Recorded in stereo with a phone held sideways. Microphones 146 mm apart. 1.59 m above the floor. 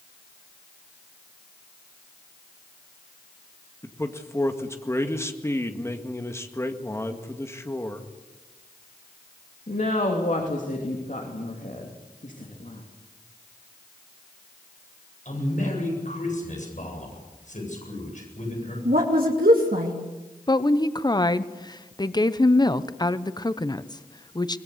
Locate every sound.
3.8 s a man speaking: 15° left (ahead or behind), 1.9 m
9.7 s a woman speaking: 60° left (ahead or behind), 3 m
15.2 s a man speaking: 60° left (ahead or behind), 8.5 m
18.9 s a woman speaking: 80° right, 2.5 m
20.5 s a woman speaking: 30° left (ahead or behind), 0.9 m